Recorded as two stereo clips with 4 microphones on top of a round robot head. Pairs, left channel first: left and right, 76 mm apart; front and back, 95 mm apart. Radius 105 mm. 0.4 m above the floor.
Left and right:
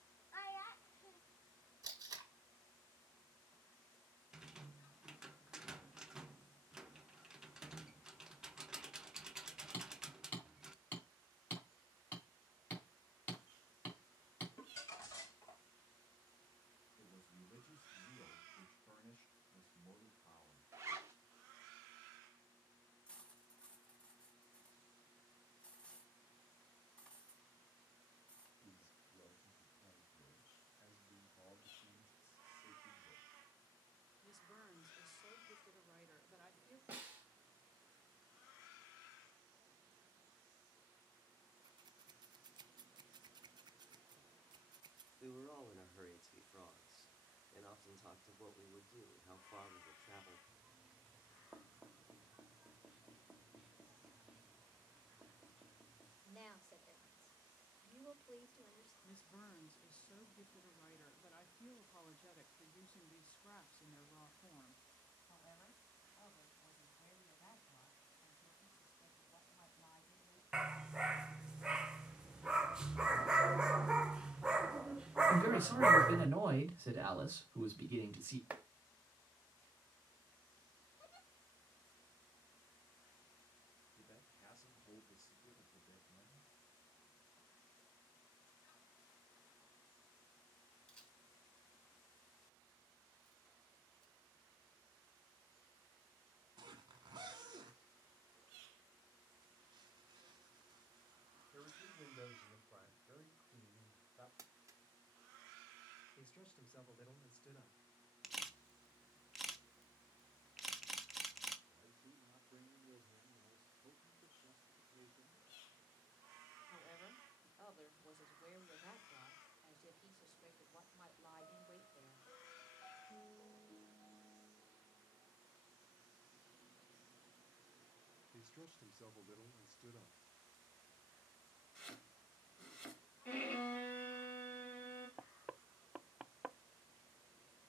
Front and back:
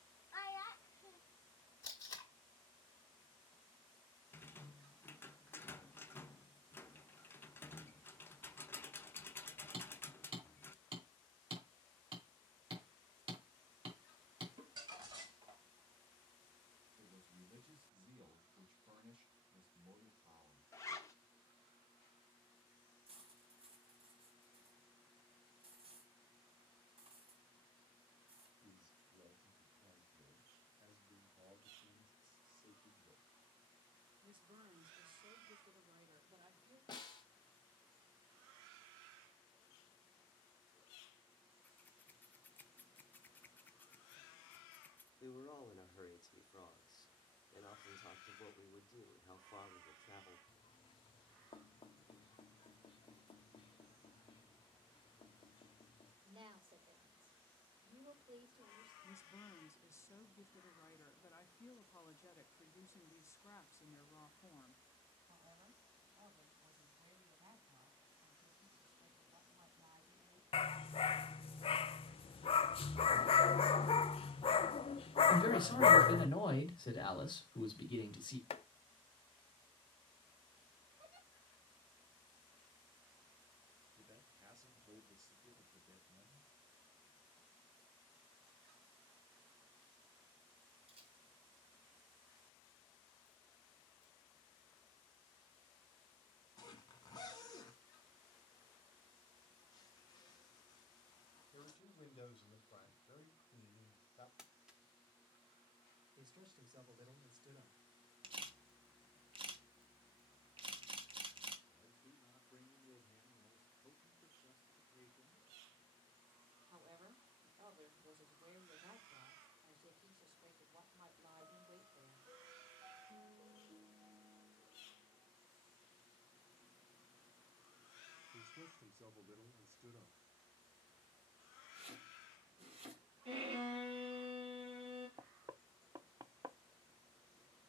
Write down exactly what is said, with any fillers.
Miss Burns is so gifted a writer that I fear. We were all in a hurry to be frogs, and often talked of what we would do and how far we would travel. Now, said Burns, you will please to understand. Miss Burns is so gifted a writer that I feel apologetic for using these scraps in their raw form. However, Albert wasn't wary of that part until he suspected what might lie in it. I'm very sorry you've been annoyed, said Alice, who was beginning to see... Did that chasm hold the secret of the dead money? There were three windows in the flat, very clean and up. He stretched himself a little and stood up. I do not bring with him most potent of justification. However, the other was as wary of that thought as if he suspected what might lie in wait there. He stretched himself a little and stood up.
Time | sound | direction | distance
0.3 | a child speaking | 45° left | 0.6 m
1.8 | tape being pulled | 55° right | 3 m
4.3 | a rattle | 20° right | 0.9 m
9.7 | hammering | 155° left | 3.5 m
14.6 | crumpling | 140° left | 3 m
17.0 | a man speaking | 160° left | 2 m
20.7 | a zipper | 50° right | 1.4 m
23.1 | cutlery clinking | 165° left | 1.8 m
28.6 | a man speaking | 150° left | 4 m
34.2 | a woman speaking | straight behind | 1.7 m
36.9 | a snare drum | 30° right | 2 m
41.6 | scissors | 75° right | 0.6 m
45.2 | a man speaking | straight ahead | 1.5 m
50.5 | knocking | 10° right | 1.4 m
56.2 | a woman speaking | 175° left | 2.5 m
59.0 | a woman speaking | 30° left | 0.9 m
65.3 | a woman speaking | 145° left | 4.5 m
70.5 | a dog barking | 10° right | 0.5 m
75.3 | a man speaking | 30° right | 2.5 m
78.5 | chopping | 15° right | 0.7 m
81.0 | a giggle | 155° left | 4 m
84.0 | a man speaking | 130° left | 3 m
90.9 | a camera shutter | 170° left | 3.5 m
96.6 | a zipper | 55° right | 1.5 m
101.5 | a man speaking | 15° right | 2.5 m
104.4 | crumpling | 105° right | 1.3 m
106.2 | a man speaking | 160° left | 1.6 m
108.2 | a camera shutter | straight behind | 1.3 m
111.7 | a man speaking | 75° right | 1.4 m
116.7 | a woman speaking | 175° left | 2 m
121.4 | a piano | 135° left | 3 m
128.3 | a man speaking | 155° right | 0.9 m
131.8 | chopping | 170° left | 3 m
133.2 | a violin | 160° left | 2.5 m
135.2 | knocking | 170° right | 0.7 m